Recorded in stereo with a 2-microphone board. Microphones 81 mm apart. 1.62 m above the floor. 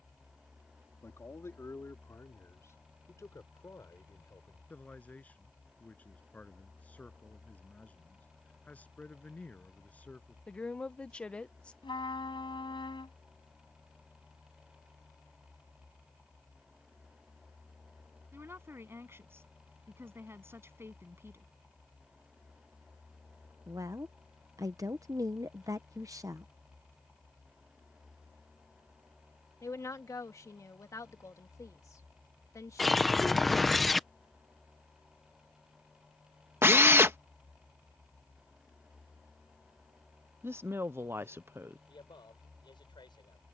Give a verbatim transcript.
Like all the earlier pioneers, he took a pride in helping. Civilization, which is part of the circle of his imaginings, has spread a veneer over the surface. The groom of the gibbets. They were not very anxious, because they had such faith in Peter. Well, I don't mean that you shall. They would not go, she knew, without the golden fleece. Then she... Miss Melville, I suppose. The above is a tracing of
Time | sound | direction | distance
1.0 | a man speaking | 35° left (ahead or behind) | ?
4.7 | a man speaking | 20° left (ahead or behind) | ?
10.5 | a woman speaking | 10° left (ahead or behind) | ?
11.8 | a trumpet | 85° left | ?
18.3 | a woman speaking | 30° right (ahead or behind) | ?
23.7 | a woman speaking | 45° right (ahead or behind) | ?
29.6 | a woman speaking | 45° left (ahead or behind) | ?
32.8 | a whoosh | centre (ahead or behind) | ?
36.6 | a drill | 30° right (ahead or behind) | ?
40.4 | a woman speaking | 30° right (ahead or behind) | ?
41.9 | a man speaking | 75° left (ahead or behind) | ?